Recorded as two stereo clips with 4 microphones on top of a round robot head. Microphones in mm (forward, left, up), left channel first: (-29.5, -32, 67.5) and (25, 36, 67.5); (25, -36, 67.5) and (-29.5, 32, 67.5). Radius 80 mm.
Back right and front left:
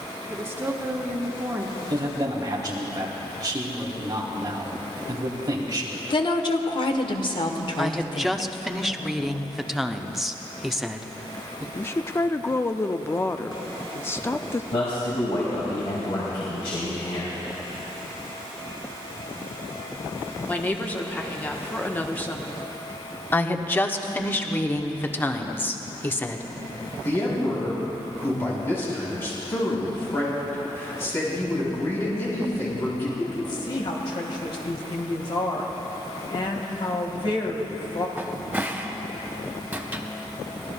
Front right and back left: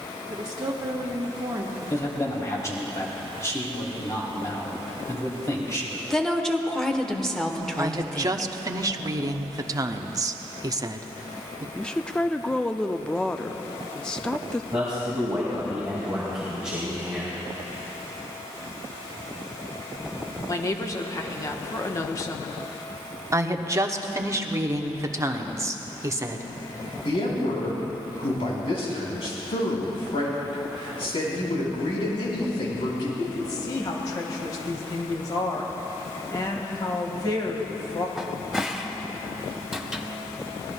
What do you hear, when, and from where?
0.3 s a woman speaking: 105° left, 1.6 m
1.9 s a man speaking: 5° left, 3 m
6.1 s a woman speaking: 135° right, 1.5 m
7.8 s a woman speaking: 140° left, 0.9 m
11.8 s a woman speaking: 120° right, 0.7 m
14.7 s a man speaking: 150° right, 3 m
20.5 s a woman speaking: 70° right, 1.4 m
23.3 s a woman speaking: 170° left, 1.2 m
27.0 s a man speaking: 65° right, 4.5 m
33.2 s a woman speaking: 95° right, 2.5 m
38.2 s a cupboard door: 55° left, 1.1 m